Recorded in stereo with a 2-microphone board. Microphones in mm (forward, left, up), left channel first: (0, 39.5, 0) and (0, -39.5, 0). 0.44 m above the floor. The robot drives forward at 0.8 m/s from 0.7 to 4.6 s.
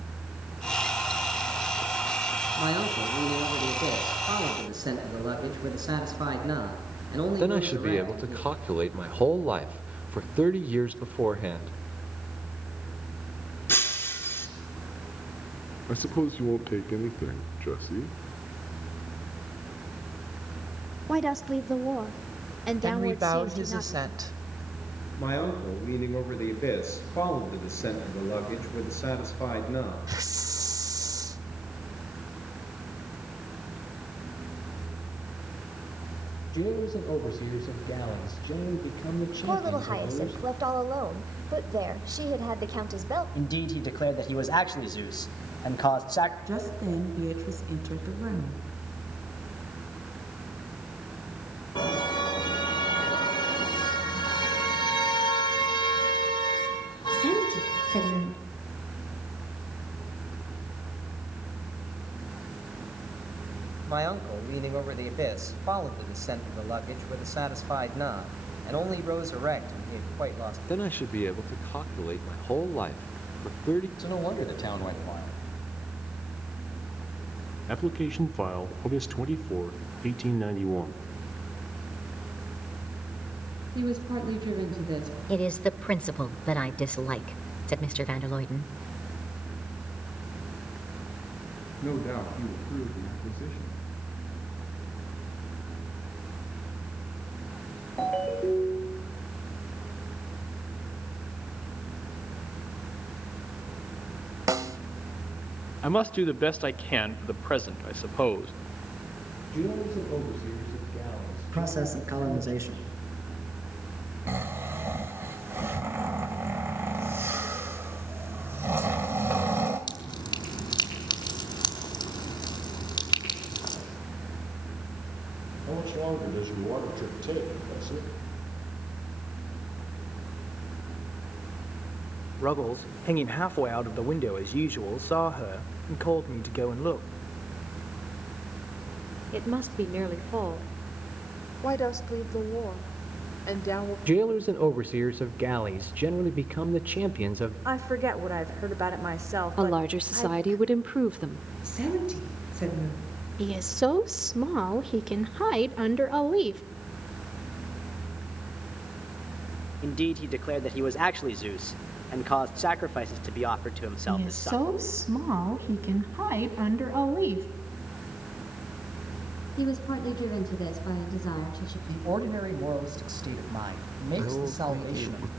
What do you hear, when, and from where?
2.6 s a man speaking: 80° right, 4.5 m; by 8.4 s 65° right (ahead or behind), 5 m
7.4 s a man speaking: 20° right (ahead or behind), 1.5 m
13.7 s breaking glass: 30° left (ahead or behind), 3.5 m
15.9 s a man speaking: 25° left (ahead or behind), 1.3 m
21.1 s a woman speaking: 5° right (ahead or behind), 0.8 m
22.8 s a woman speaking: 55° right (ahead or behind), 1.7 m
25.2 s a man speaking: 35° left (ahead or behind), 6.5 m
30.1 s a hiss: 50° right (ahead or behind), 0.8 m
36.5 s a man speaking: 60° left (ahead or behind), 7.5 m
39.4 s a woman speaking: 55° right (ahead or behind), 1.8 m
43.4 s a man speaking: 65° left (ahead or behind), 2.5 m
46.5 s a woman speaking: 45° right (ahead or behind), 6 m
51.8 s a car horn: 75° left (ahead or behind), 7.5 m
57.1 s a woman speaking: 20° left (ahead or behind), 5.5 m
63.9 s a man speaking: 45° right (ahead or behind), 2 m
70.7 s a man speaking: 25° left (ahead or behind), 0.8 m
74.0 s a man speaking: 65° left (ahead or behind), 3.5 m
77.7 s a man speaking: 5° left (ahead or behind), 1.3 m
83.8 s a woman speaking: 75° right (ahead or behind), 7 m
85.3 s a woman speaking: 15° left (ahead or behind), 1.3 m
91.8 s a man speaking: 25° left (ahead or behind), 6 m
98.0 s a ringtone: 15° left (ahead or behind), 4.5 m
104.5 s a snare drum: 45° right (ahead or behind), 1.0 m
105.8 s a man speaking: 20° left (ahead or behind), 0.7 m
109.5 s a man speaking: 15° left (ahead or behind), 10 m
111.5 s a man speaking: 40° right (ahead or behind), 5.5 m
114.3 s snoring: 30° right (ahead or behind), 2 m
119.9 s dripping: 75° left (ahead or behind), 5.5 m
125.7 s a man speaking: 75° right (ahead or behind), 9.5 m
132.4 s a man speaking: 30° left (ahead or behind), 0.9 m
139.3 s a woman speaking: 25° right (ahead or behind), 1.6 m
141.6 s a woman speaking: 40° left (ahead or behind), 1.2 m
144.1 s a man speaking: 20° right (ahead or behind), 1.0 m
147.7 s a woman speaking: 40° right (ahead or behind), 1.7 m
149.6 s a woman speaking: 15° right (ahead or behind), 0.8 m
151.6 s a woman speaking: 10° right (ahead or behind), 8 m
153.4 s a woman speaking: 5° right (ahead or behind), 0.9 m
159.8 s a man speaking: 15° left (ahead or behind), 0.8 m
164.1 s a woman speaking: 35° right (ahead or behind), 3 m
169.6 s a woman speaking: 65° left (ahead or behind), 5 m
171.9 s a man speaking: 70° right (ahead or behind), 2.5 m
174.2 s a man speaking: 50° right (ahead or behind), 1.2 m